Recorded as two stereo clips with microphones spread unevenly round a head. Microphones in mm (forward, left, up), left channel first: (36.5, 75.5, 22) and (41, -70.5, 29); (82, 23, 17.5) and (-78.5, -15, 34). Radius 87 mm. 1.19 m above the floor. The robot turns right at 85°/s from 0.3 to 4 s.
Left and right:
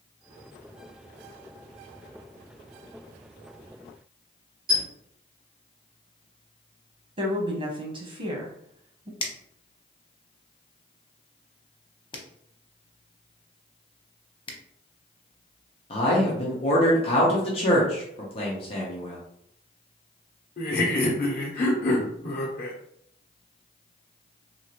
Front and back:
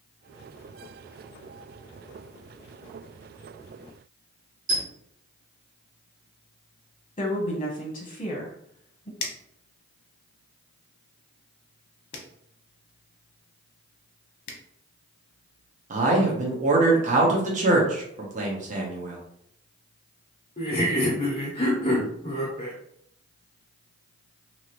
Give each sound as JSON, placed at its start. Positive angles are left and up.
{"t": 4.7, "sound": "a squeak", "azimuth_deg": -125, "distance_m": 1.3}
{"t": 7.2, "sound": "a woman speaking", "azimuth_deg": -45, "distance_m": 0.7}
{"t": 9.2, "sound": "a finger snap", "azimuth_deg": 35, "distance_m": 0.8}
{"t": 15.9, "sound": "a man speaking", "azimuth_deg": 145, "distance_m": 0.8}
{"t": 20.6, "sound": "laughter", "azimuth_deg": 65, "distance_m": 0.8}